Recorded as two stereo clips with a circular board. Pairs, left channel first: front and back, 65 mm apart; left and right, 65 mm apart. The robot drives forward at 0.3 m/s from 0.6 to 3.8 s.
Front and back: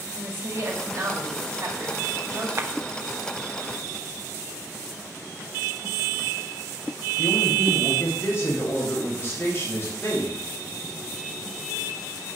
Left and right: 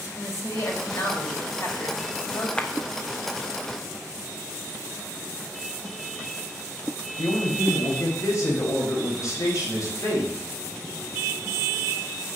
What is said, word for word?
in the city of Denali, chapter The only thing that will get this into orbit with the station is faith.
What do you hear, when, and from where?
0.2 s a woman speaking: 130° left, 3 m; by 2.5 s 135° left, 3.5 m
2.6 s a clap: 155° left, 1.0 m; by 2.7 s 160° left, 1.0 m
7.2 s a man speaking: 55° left, 5 m